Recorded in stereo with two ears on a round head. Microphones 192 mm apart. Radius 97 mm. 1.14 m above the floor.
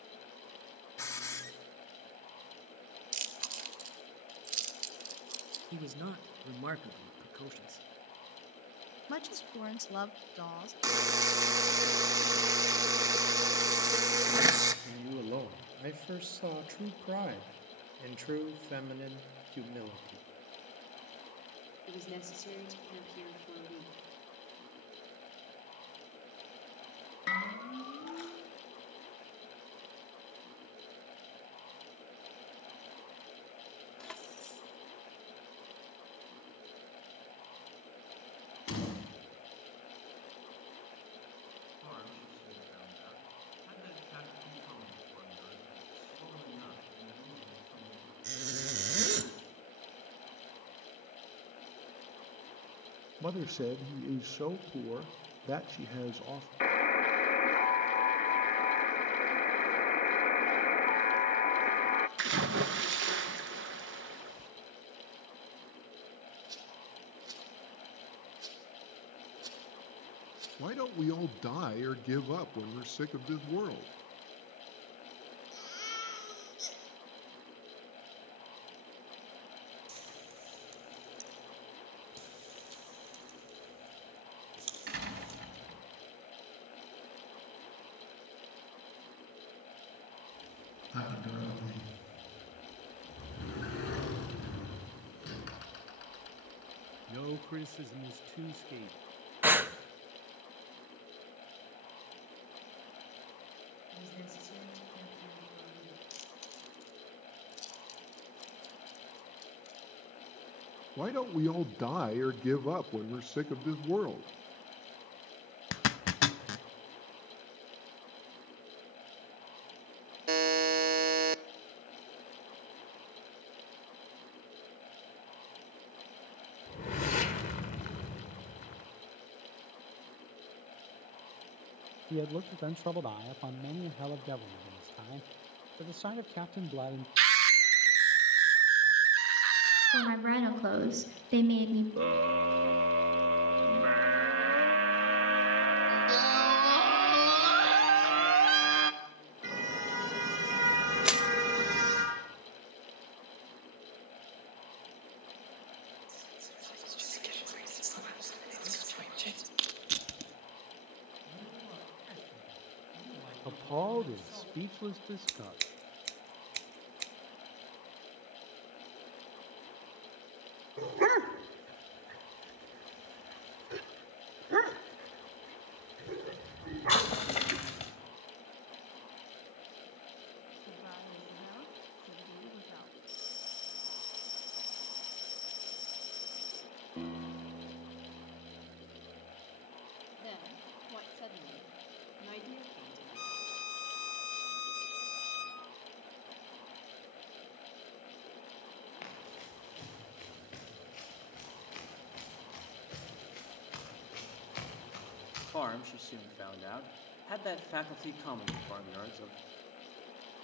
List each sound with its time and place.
1.0 s a hiss: 15° left (ahead or behind), 2 m
3.1 s chewing: 40° right (ahead or behind), 2 m
5.7 s a man speaking: 55° right (ahead or behind), 0.9 m
9.1 s a woman speaking: 75° left (ahead or behind), 0.9 m
10.8 s a buzzer: 15° right (ahead or behind), 1.5 m
14.8 s a man speaking: 45° right (ahead or behind), 1.6 m
21.8 s a woman speaking: 35° left (ahead or behind), 2.5 m
27.3 s a bell: 50° left (ahead or behind), 5 m
34.0 s keys jangling: 5° left (ahead or behind), 2.5 m
38.7 s a door slam: 70° left (ahead or behind), 7.5 m
41.8 s a man speaking: 85° left, 10 m
48.2 s a zipper: 55° right (ahead or behind), 1.7 m
53.2 s a man speaking: 15° right (ahead or behind), 1.1 m
56.6 s a buzzer: 35° left (ahead or behind), 0.8 m
62.2 s a splash: 60° right (ahead or behind), 1.2 m
66.4 s a rattle: 20° right (ahead or behind), 4.5 m
70.6 s a man speaking: 70° left (ahead or behind), 0.6 m
75.5 s a baby crying: 20° left (ahead or behind), 5 m
79.9 s frying: 30° right (ahead or behind), 3 m
84.9 s a door slam: 45° right (ahead or behind), 5 m
90.3 s a sliding door: 55° left (ahead or behind), 8.5 m
97.1 s a man speaking: 60° right (ahead or behind), 0.5 m
99.4 s breathing: 10° right (ahead or behind), 0.8 m
103.9 s a woman speaking: 50° left (ahead or behind), 6 m
106.1 s chewing: 35° left (ahead or behind), 2.5 m
111.0 s a man speaking: 5° right (ahead or behind), 0.6 m
115.7 s a zipper: 65° left (ahead or behind), 0.7 m
120.3 s a buzzer: 45° right (ahead or behind), 0.5 m
126.7 s a whoosh: 40° left (ahead or behind), 2.5 m
132.1 s a man speaking: 25° right (ahead or behind), 0.6 m
137.2 s a scream: 70° right (ahead or behind), 0.7 m
139.9 s a woman speaking: 55° right (ahead or behind), 2 m
142.0 s a scream: 70° right (ahead or behind), 2 m
149.4 s a car horn: 15° right (ahead or behind), 8 m
151.1 s crushing: 5° right (ahead or behind), 0.9 m
156.1 s whispering: 45° right (ahead or behind), 1.9 m
159.6 s crushing: 65° right (ahead or behind), 1.3 m
161.3 s a man speaking: 5° right (ahead or behind), 10 m
163.4 s a man speaking: 20° right (ahead or behind), 0.6 m
165.3 s scissors: 50° right (ahead or behind), 0.9 m
170.8 s a dog barking: 55° right (ahead or behind), 1.1 m
176.9 s an explosion: 30° left (ahead or behind), 4 m
180.7 s a woman speaking: 75° left (ahead or behind), 1.6 m
183.1 s a bell: 20° left (ahead or behind), 0.5 m
187.0 s a guitar: 10° right (ahead or behind), 8 m
190.2 s a woman speaking: 30° left (ahead or behind), 2.5 m
193.2 s a violin: 80° left, 4.5 m
199.0 s running footsteps: 35° left (ahead or behind), 8.5 m; by 205.4 s 50° left (ahead or behind), 11 m
205.5 s a man speaking: 20° left (ahead or behind), 1.8 m
208.5 s tapping: 5° right (ahead or behind), 5.5 m